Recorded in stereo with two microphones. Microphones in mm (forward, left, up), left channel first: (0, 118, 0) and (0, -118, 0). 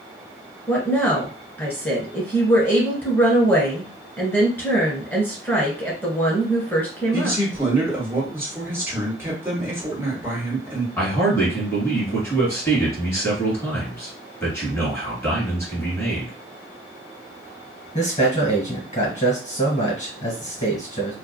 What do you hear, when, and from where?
0.7 s a woman speaking: 10° left (ahead or behind), 1.1 m
7.1 s a man speaking: 10° right (ahead or behind), 1.8 m
11.0 s a man speaking: 10° left (ahead or behind), 1.5 m
17.9 s a man speaking: 30° left (ahead or behind), 1.6 m